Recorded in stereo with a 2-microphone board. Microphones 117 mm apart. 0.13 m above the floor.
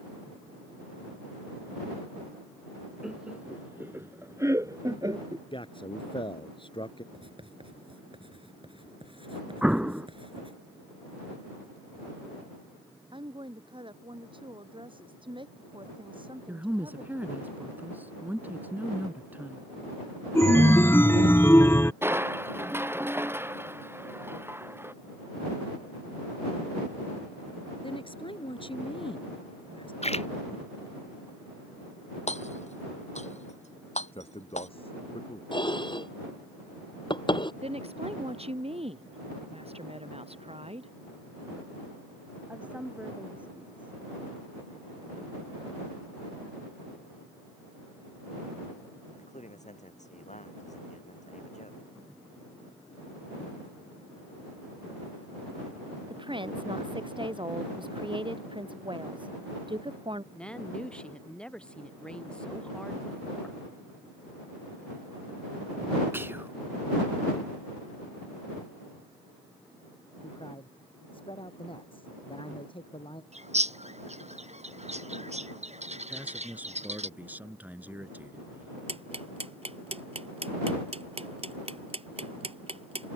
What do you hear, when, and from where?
3.0 s laughter: 5° right (ahead or behind); by 5.4 s 35° right (ahead or behind)
5.5 s a man speaking: 45° left (ahead or behind)
7.1 s writing: 50° right (ahead or behind)
9.6 s an explosion: 10° right (ahead or behind)
13.1 s a woman speaking: 45° right (ahead or behind)
16.5 s a woman speaking: 15° right (ahead or behind)
20.4 s a chime: 20° left (ahead or behind)
22.0 s crushing: 20° right (ahead or behind)
27.8 s a woman speaking: 50° left (ahead or behind)
30.0 s a splash: 65° left (ahead or behind)
32.3 s hammering: 75° left (ahead or behind)
34.1 s a man speaking: 50° left (ahead or behind)
35.5 s dishes clattering: 40° left (ahead or behind)
37.6 s a woman speaking: 60° right (ahead or behind)
42.5 s a woman speaking: 10° right (ahead or behind)
49.1 s a man speaking: 80° left
56.1 s a woman speaking: 45° right (ahead or behind)
60.3 s a woman speaking: 10° left (ahead or behind)
66.1 s whispering: 20° right (ahead or behind)
70.2 s a man speaking: 45° left (ahead or behind)
73.3 s a bird: 70° right (ahead or behind)
76.1 s a man speaking: 15° right (ahead or behind)
78.9 s ticking: 60° right (ahead or behind)